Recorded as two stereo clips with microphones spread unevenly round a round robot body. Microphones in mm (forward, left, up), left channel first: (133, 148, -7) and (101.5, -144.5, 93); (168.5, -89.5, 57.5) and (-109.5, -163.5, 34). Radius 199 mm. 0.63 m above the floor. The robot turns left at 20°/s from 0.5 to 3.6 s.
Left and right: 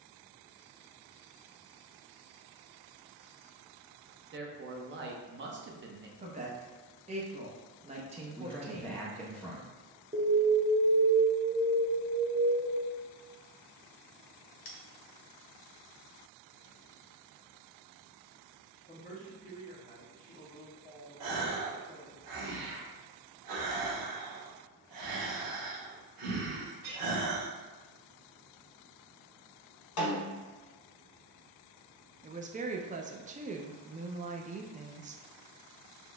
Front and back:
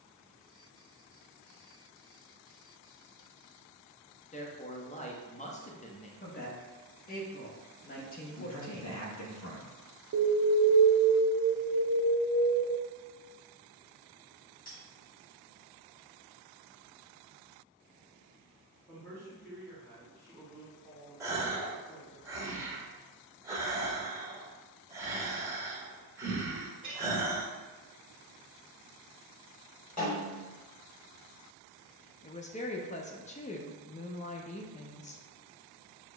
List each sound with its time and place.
4.3 s a man speaking: 40° right, 0.8 m
6.2 s a woman speaking: 10° right, 0.9 m
8.4 s a man speaking: 15° left, 0.9 m
10.1 s an alarm: 175° right, 0.7 m
14.7 s a bell: 85° left, 1.0 m
18.9 s a man speaking: 100° left, 1.4 m
21.2 s a gasp: 85° right, 1.5 m
26.8 s a clink: 120° right, 1.5 m
30.0 s a snare drum: 85° left, 1.2 m
32.2 s a woman speaking: 15° right, 0.5 m